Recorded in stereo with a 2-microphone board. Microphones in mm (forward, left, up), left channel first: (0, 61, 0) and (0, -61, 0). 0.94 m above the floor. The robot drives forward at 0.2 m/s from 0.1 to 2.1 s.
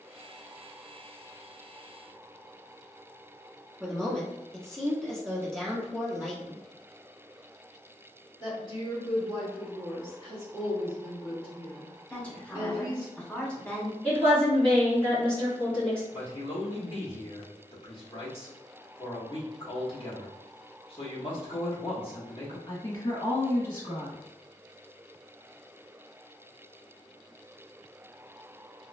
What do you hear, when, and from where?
3.8 s a woman speaking: 5° left (ahead or behind), 0.9 m
8.4 s a woman speaking: 35° left (ahead or behind), 1.4 m
12.1 s a woman speaking: 10° left (ahead or behind), 0.8 m
14.0 s a woman speaking: 5° left (ahead or behind), 1.9 m
16.1 s a man speaking: 45° left (ahead or behind), 1.1 m
22.7 s a woman speaking: 40° left (ahead or behind), 1.2 m